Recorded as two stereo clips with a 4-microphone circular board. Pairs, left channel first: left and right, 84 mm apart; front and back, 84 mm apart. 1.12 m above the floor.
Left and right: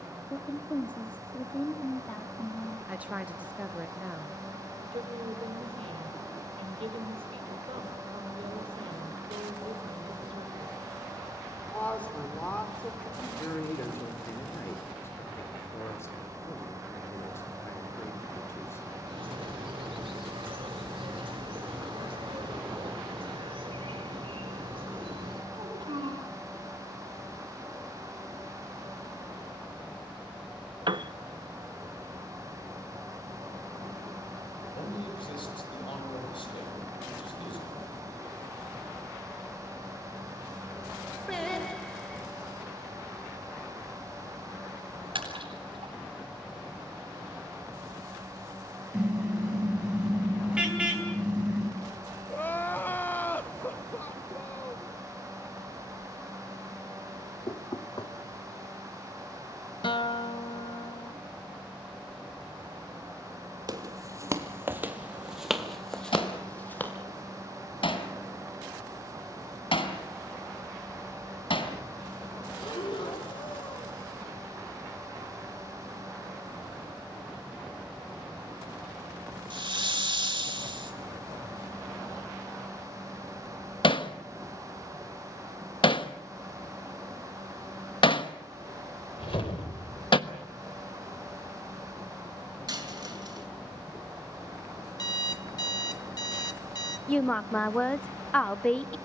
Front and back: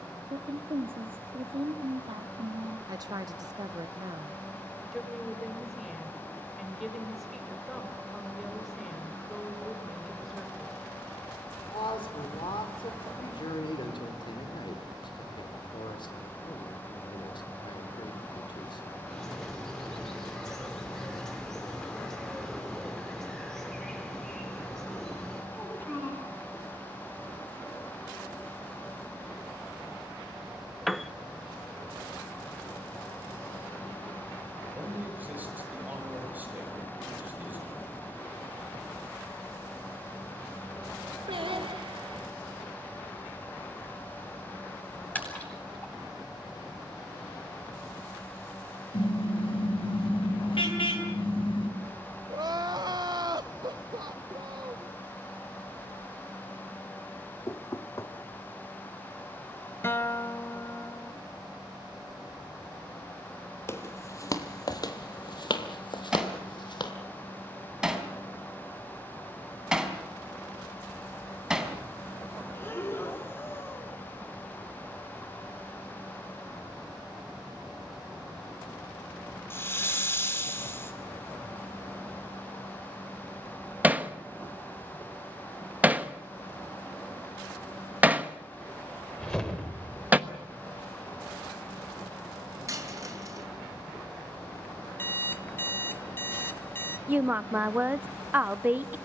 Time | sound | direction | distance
0.3 | a woman speaking | 160° left | 1.7 m
2.9 | a woman speaking | 160° right | 0.9 m
4.8 | a woman speaking | 90° right | 5 m
11.7 | a woman speaking | 15° left | 3.5 m
13.2 | a man speaking | 30° left | 3.5 m
19.1 | a bird | 85° right | 3.5 m
25.5 | a child speaking | 70° right | 7 m
30.9 | a piano | 90° right | 0.7 m
34.8 | a man speaking | 110° left | 6.5 m
41.3 | singing | 175° left | 3 m
45.1 | a splash | 75° right | 9 m
48.9 | a car horn | 10° right | 4.5 m
52.3 | crying | 155° left | 0.8 m
57.5 | knocking | 55° left | 1.8 m
59.8 | a guitar | 65° left | 0.9 m
63.7 | footsteps | 55° right | 2 m
66.1 | hammering | 100° left | 3 m
72.5 | breathing | 65° left | 2.5 m
79.5 | a hiss | 65° right | 2 m
83.8 | hammering | 105° left | 1.2 m
89.2 | a whoosh | 80° left | 3 m
92.7 | a dropped coin | 130° right | 5 m
95.0 | an alarm clock | 60° left | 0.9 m
97.1 | a woman speaking | 140° left | 0.7 m